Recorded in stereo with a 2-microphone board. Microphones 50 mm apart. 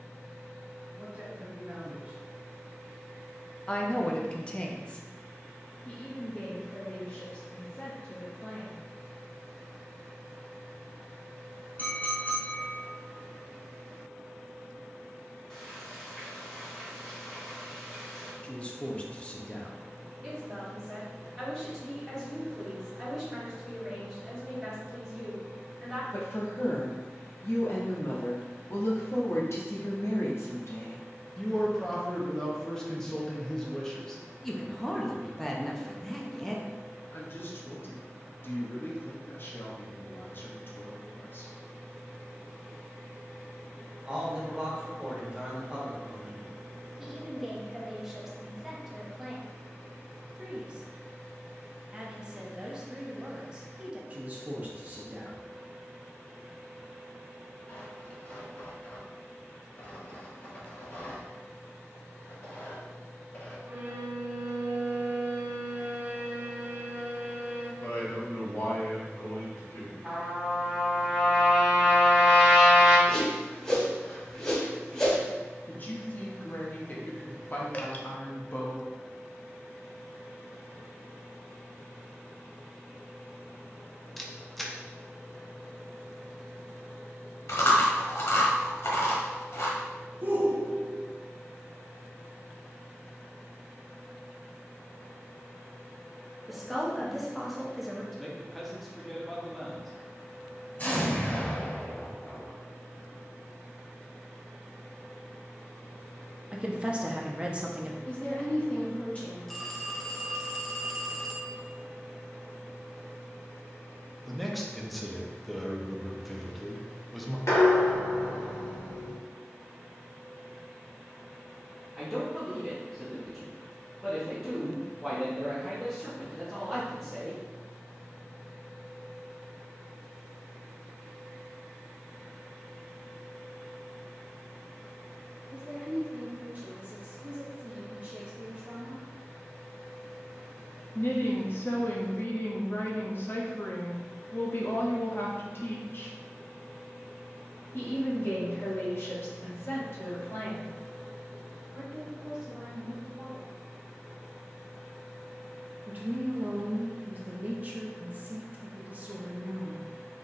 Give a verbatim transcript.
What technical knowledge? I know what it contains. He even gave the leadership's consent to the plan. She was forced to sit down. Isabel, he said, I wish it to be as you please. I wish matters to be arranged as may best please you. And I... But for her, you and your mother will look forward to see her married someday. You are proffered without first consulting his wishes. You can hardly be bad enough for that yet. I'm just twenty. Do you really think I shall be obliging to a request? All LibriVox recordings are in the public domain. He even gave her ladyship's consent to the plan. Freeze. Having said those three words, he did. She was forced to sit down. But I don't know why I'm going to do it. Did you think, Gray, that you could fight my iron bow? The skull of this fossil is a... To make the peasants forget about the mound. I confess to having read something of... Is there anything approaching? The next incident that I remember vividly was my... I don't believe it, said Luigi. But if they do, why then they're a kind of serpent, that's all I can say. Is there anything approaching this exquisite scene in Shakespeare's drama? Knitting, sewing, reading, writing, ciphering will be all you will have to teach. He even gained her ladyship's consent to the plan. Aren't they the course you are intended to follow? But to me alone is the nature and seat of the disorder known.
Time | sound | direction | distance
0.9 | a man speaking | 30° right (ahead or behind) | 1.7 m
3.7 | a woman speaking | 20° left (ahead or behind) | 0.5 m
5.8 | a woman speaking | 25° left (ahead or behind) | 0.8 m
11.8 | a clink | 40° left (ahead or behind) | 1.3 m
15.5 | frying | 15° left (ahead or behind) | 1.3 m
18.4 | a man speaking | 25° left (ahead or behind) | 0.6 m
20.2 | a woman speaking | 10° left (ahead or behind) | 2 m
26.1 | a woman speaking | 60° left (ahead or behind) | 1.0 m
31.4 | a man speaking | 15° left (ahead or behind) | 0.7 m
34.4 | a man speaking | 10° left (ahead or behind) | 0.6 m
37.1 | a man speaking | 50° left (ahead or behind) | 0.8 m
44.1 | a man speaking | 20° right (ahead or behind) | 1.5 m
47.0 | a woman speaking | 5° right (ahead or behind) | 1.0 m
50.4 | a woman speaking | 15° right (ahead or behind) | 0.9 m
54.1 | a man speaking | 35° right (ahead or behind) | 1.2 m
57.7 | tearing paper | 45° left (ahead or behind) | 1.8 m
63.7 | a violin | 45° right (ahead or behind) | 0.8 m
67.8 | a man speaking | 60° left (ahead or behind) | 2 m
70.0 | a trumpet | 5° right (ahead or behind) | 2 m
73.1 | a whoosh | 15° left (ahead or behind) | 1.6 m
75.7 | a man speaking | 40° left (ahead or behind) | 0.9 m
77.7 | dripping | 35° left (ahead or behind) | 0.7 m
84.2 | a camera shutter | 5° left (ahead or behind) | 0.5 m
87.5 | chewing | 60° left (ahead or behind) | 1.0 m
90.2 | a shout | 40° right (ahead or behind) | 0.7 m
96.5 | a woman speaking | centre (ahead or behind) | 0.8 m
98.1 | a man speaking | 5° left (ahead or behind) | 1.1 m
100.8 | an explosion | 35° left (ahead or behind) | 1.9 m
106.5 | a woman speaking | 25° right (ahead or behind) | 0.6 m
108.1 | a woman speaking | 30° left (ahead or behind) | 1.1 m
109.5 | a phone ringing | centre (ahead or behind) | 0.6 m
114.3 | a man speaking | centre (ahead or behind) | 0.7 m
117.5 | dishes clattering | 75° left (ahead or behind) | 1.6 m
122.0 | a man speaking | 5° left (ahead or behind) | 0.9 m
135.5 | a woman speaking | 30° right (ahead or behind) | 1.1 m
140.9 | a woman speaking | 50° left (ahead or behind) | 0.8 m
147.7 | a woman speaking | 55° left (ahead or behind) | 1.3 m
151.7 | a woman speaking | 15° right (ahead or behind) | 1.3 m
155.9 | a woman speaking | 35° right (ahead or behind) | 0.8 m